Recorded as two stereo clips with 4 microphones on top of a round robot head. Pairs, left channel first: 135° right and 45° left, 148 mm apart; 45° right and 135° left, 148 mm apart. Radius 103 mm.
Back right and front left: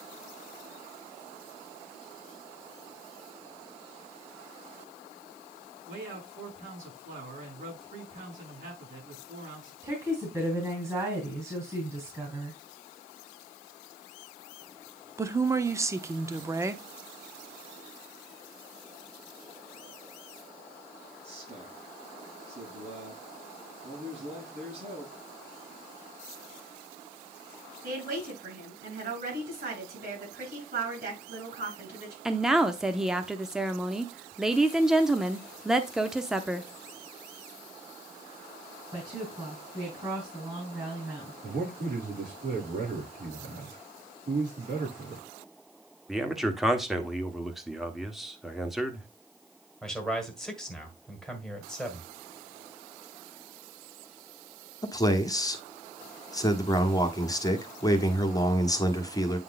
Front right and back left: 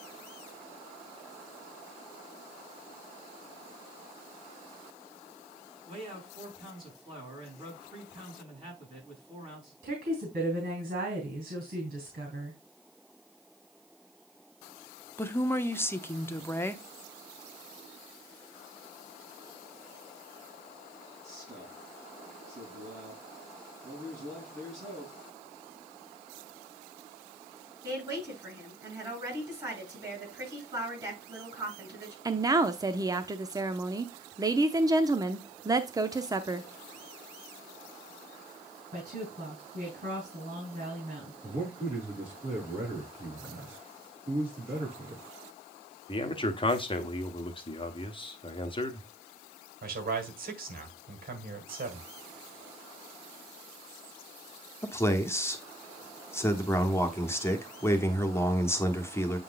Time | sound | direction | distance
5.8 | a man speaking | 80° left | 5.5 m
9.8 | a woman speaking | 115° left | 3 m
15.2 | a woman speaking | 5° left | 0.8 m
21.2 | a man speaking | 90° left | 7 m
27.8 | a woman speaking | 70° left | 6.5 m
32.2 | a woman speaking | 130° left | 0.8 m
38.9 | a woman speaking | 105° left | 4 m
41.4 | a man speaking | 85° left | 6 m
46.1 | a man speaking | 45° right | 1.3 m
49.8 | a man speaking | 140° left | 2 m
54.8 | a man speaking | 100° right | 1.4 m